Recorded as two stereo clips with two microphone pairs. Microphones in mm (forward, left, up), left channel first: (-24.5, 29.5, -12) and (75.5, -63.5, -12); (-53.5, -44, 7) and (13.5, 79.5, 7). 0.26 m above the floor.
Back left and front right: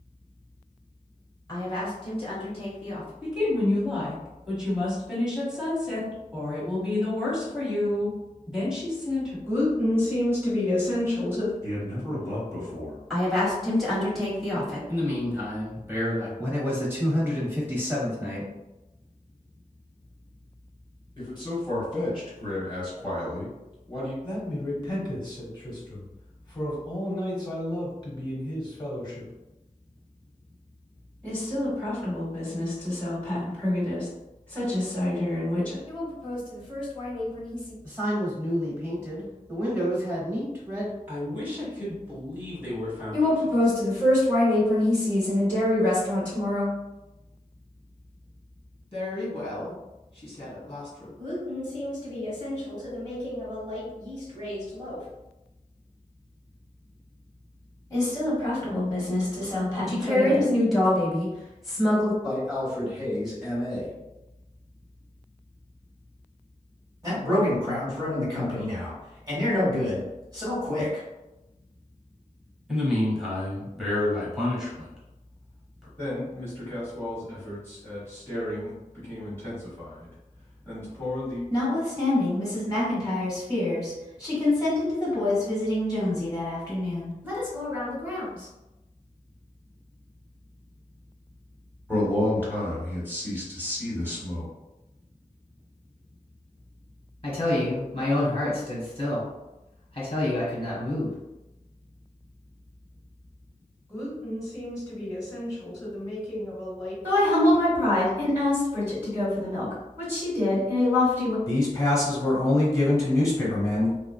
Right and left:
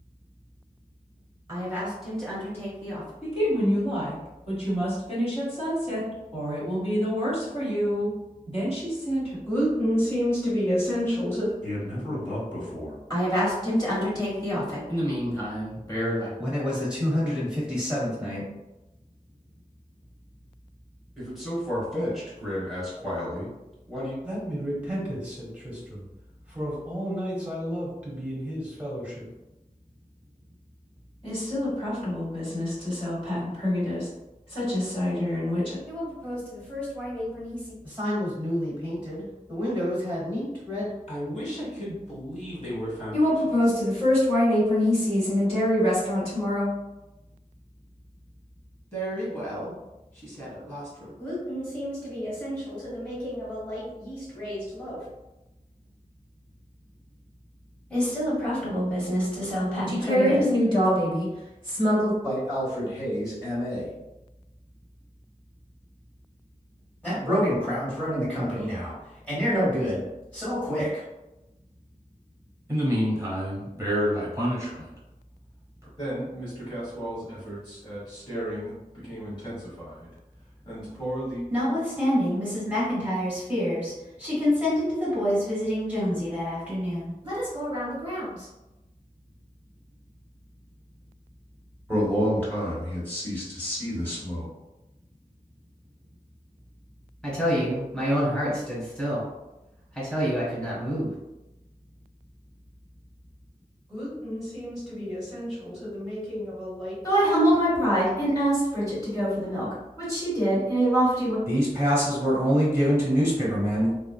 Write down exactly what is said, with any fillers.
I have asked him to undertake the office. Begin when you like, but you must finish at sunset, or it will be the worse for you. Then she said her Gluten seems to be essential to. He had never looked before. I have asked him to undertake the office. In the meantime, Bear left. When it was the two hundred fifty-seventh night. If it's so far-fetched, Graham asked quietly, why do you... Let me repent it, said Tristram, for of all knights I love to be in his fellowship. It is still a profitable business to sell patent purgatives, such as cider and witch. He will propose to the first white apron he sees. The sign was newly painted. The windows had neat red... I wish I could believe they were found. He will propose to the first white apron he sees in a dairy restaurant tomorrow. Very well, she said at last. Gluten seems to be essential to the making of a light yeast-raised loaf. It is still a profitable business to sell patent. She carried his new doll baby, smuggled by Alfred Hayes, M A That Brogan Crown's running the company now, and they're no good. So quick. In the meantime, Bear by punishment. Then Mister Caswell's efforts at staring became intensified, and poor Lee... Notwithstanding Missus McIntyre's fears, she consented to the boys visiting Jonesy that afternoon. Let us go around the grounds. For a long time, he had ceased to see the smoke. I tell you, my own heart stood still. I tell you, I could not move. Gluten seems to be essential to the making of a light... So I humbled my pride and asked Bridget to go for the milk, which she did in a lofty way. These passes were only given to newspapermen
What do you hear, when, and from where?
1.5 s a woman speaking: 105° left, 1.1 m; by 3.1 s straight behind, 1.8 m
3.2 s a woman speaking: 125° right, 1.4 m
9.5 s a woman speaking: 75° right, 1.1 m
11.6 s a man speaking: 165° right, 1.6 m
13.1 s a woman speaking: 130° right, 1.0 m
14.9 s a man speaking: 85° right, 0.9 m
16.4 s a man speaking: 10° right, 1.0 m
21.2 s a man speaking: 150° left, 1.4 m
24.2 s a man speaking: 135° left, 1.0 m
31.2 s a woman speaking: 150° right, 1.9 m
35.9 s a woman speaking: 165° left, 1.2 m
37.8 s a man speaking: 5° left, 0.9 m
41.1 s a man speaking: 115° right, 1.5 m
43.1 s a woman speaking: 150° right, 1.9 m
48.9 s a woman speaking: 170° left, 1.4 m
51.2 s a woman speaking: 45° right, 1.4 m
57.9 s a woman speaking: 165° left, 1.3 m
59.9 s a woman speaking: 125° right, 1.0 m
62.2 s a man speaking: 120° right, 1.5 m
67.0 s a man speaking: 50° right, 1.7 m
72.7 s a man speaking: 35° left, 1.0 m
76.0 s a man speaking: 155° right, 1.1 m
81.5 s a woman speaking: 125° left, 1.3 m
87.2 s a woman speaking: 20° left, 1.0 m
91.9 s a man speaking: 170° right, 1.4 m
97.2 s a man speaking: 160° left, 1.3 m
103.9 s a woman speaking: 145° left, 1.5 m
107.0 s a woman speaking: 90° right, 1.5 m
111.5 s a man speaking: 110° left, 1.0 m